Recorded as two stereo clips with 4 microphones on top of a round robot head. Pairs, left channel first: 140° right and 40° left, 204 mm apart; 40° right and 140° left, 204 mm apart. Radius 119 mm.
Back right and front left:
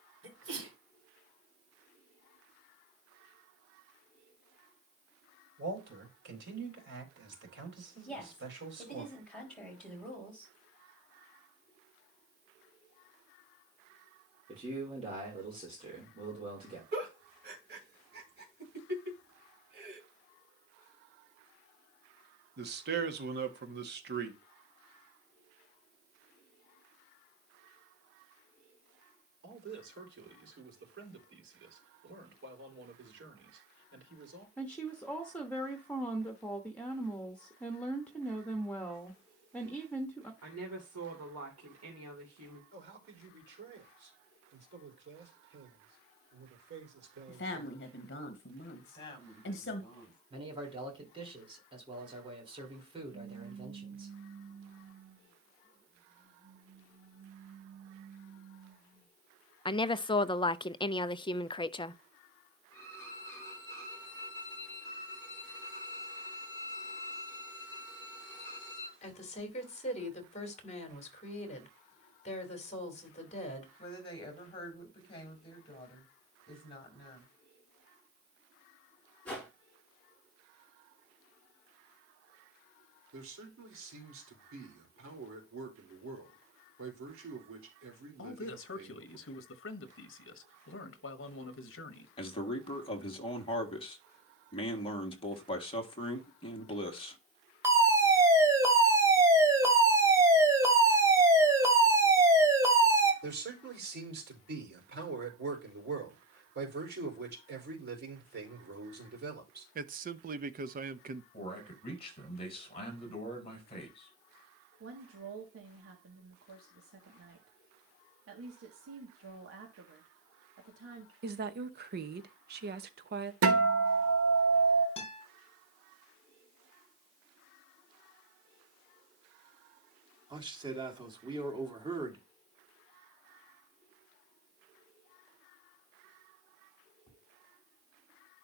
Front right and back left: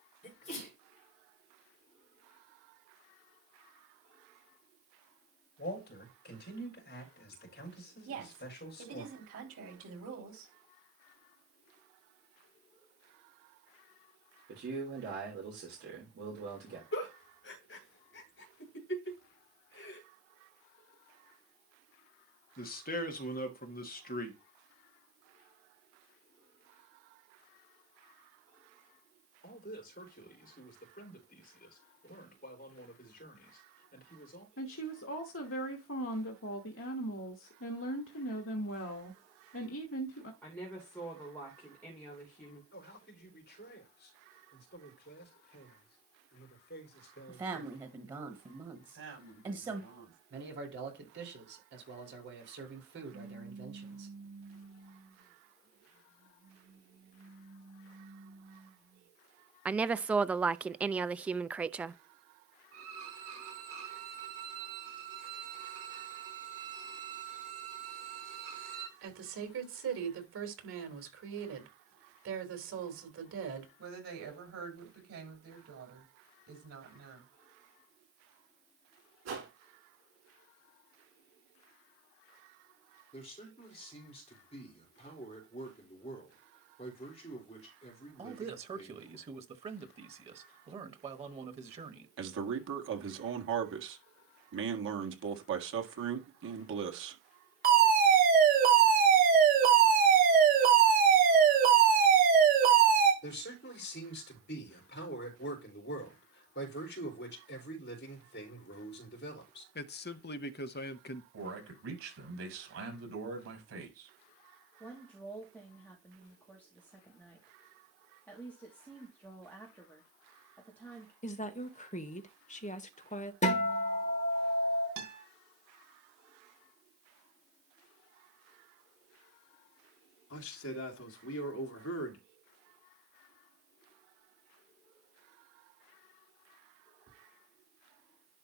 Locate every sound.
0.2 s a sneeze: 20° left, 4.5 m
5.6 s a man speaking: 5° left, 4 m
8.1 s a woman speaking: 130° left, 6.5 m
14.5 s a man speaking: 100° left, 3 m
16.9 s a giggle: 5° right, 2.5 m
22.6 s a man speaking: 5° left, 1.6 m
29.4 s a man speaking: 10° left, 4.5 m
34.6 s a woman speaking: 55° right, 1.1 m
40.4 s a woman speaking: 40° left, 3 m
42.7 s a man speaking: straight ahead, 4 m
47.3 s a woman speaking: 155° right, 1.3 m
48.8 s a woman speaking: 155° left, 6.5 m
50.3 s a man speaking: 105° left, 4 m
53.1 s a pop: 95° left, 1.7 m
59.6 s a woman speaking: 145° right, 0.5 m
62.7 s a violin: 140° left, 4 m
69.0 s a woman speaking: 160° left, 3.5 m
73.8 s a woman speaking: 155° left, 5.5 m
79.2 s a whoosh: 135° left, 6.5 m
83.1 s a man speaking: 20° left, 4 m
88.2 s a man speaking: 160° right, 1.2 m
92.2 s a man speaking: 155° left, 1.9 m
97.6 s a fire alarm: 110° left, 2.5 m
103.2 s a man speaking: straight ahead, 4 m
109.8 s a man speaking: 5° right, 0.7 m
111.3 s a man speaking: 155° left, 6 m
114.8 s a woman speaking: 40° left, 2 m
121.2 s a woman speaking: 10° left, 1.0 m
123.4 s a guitar: 20° left, 1.5 m
125.0 s a guitar: 155° left, 3.5 m
130.3 s a man speaking: 30° right, 1.9 m
137.1 s tapping: 140° left, 7 m